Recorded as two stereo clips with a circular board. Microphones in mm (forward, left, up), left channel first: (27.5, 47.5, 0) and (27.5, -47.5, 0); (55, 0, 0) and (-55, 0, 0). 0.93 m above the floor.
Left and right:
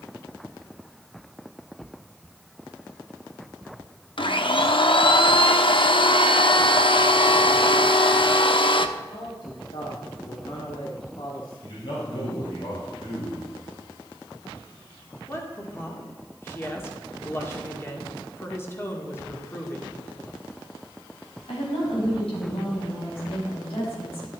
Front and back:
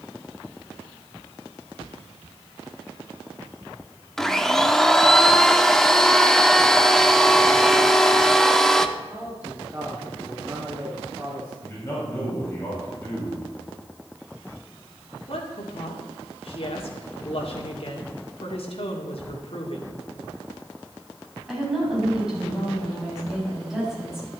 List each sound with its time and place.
4.2 s a blender: 85° left, 0.7 m
9.0 s a man speaking: 110° left, 2 m
11.6 s a man speaking: 65° left, 6 m
15.3 s a woman speaking: 30° left, 2 m
21.5 s a woman speaking: 95° left, 5.5 m